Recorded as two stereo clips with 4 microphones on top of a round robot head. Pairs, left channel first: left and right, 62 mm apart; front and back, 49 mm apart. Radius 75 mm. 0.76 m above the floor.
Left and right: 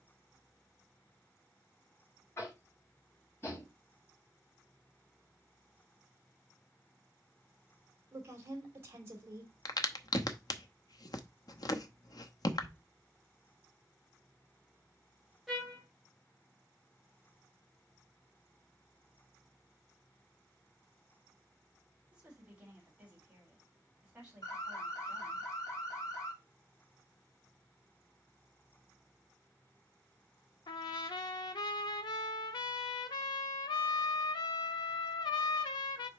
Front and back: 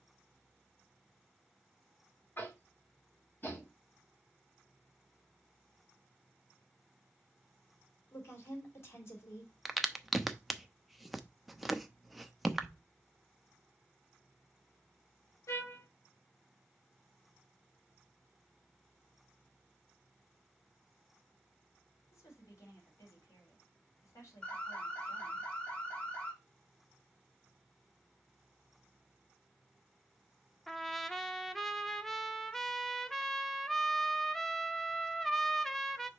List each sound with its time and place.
2.4 s tapping: 40° left, 2.5 m
8.1 s a woman speaking: 35° right, 2.5 m
9.7 s a crack: 90° left, 0.9 m
15.5 s a trumpet: 5° right, 1.9 m
22.1 s a woman speaking: 15° right, 3.5 m
24.4 s an alarm: 60° left, 3 m
30.7 s a trumpet: 85° left, 0.7 m